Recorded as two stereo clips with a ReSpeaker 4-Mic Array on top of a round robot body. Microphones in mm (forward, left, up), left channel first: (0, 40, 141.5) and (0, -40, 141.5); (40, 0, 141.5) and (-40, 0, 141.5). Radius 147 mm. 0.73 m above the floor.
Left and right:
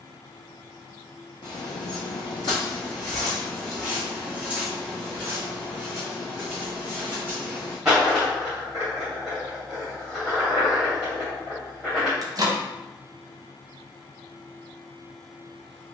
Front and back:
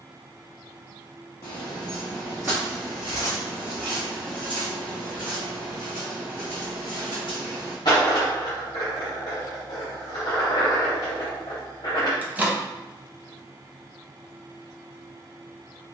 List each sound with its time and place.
1.4 s footsteps: 60° left, 1.0 m; by 7.8 s 155° right, 3 m
7.8 s a dropped coin: 10° right, 0.5 m
12.2 s a microwave: 115° right, 0.8 m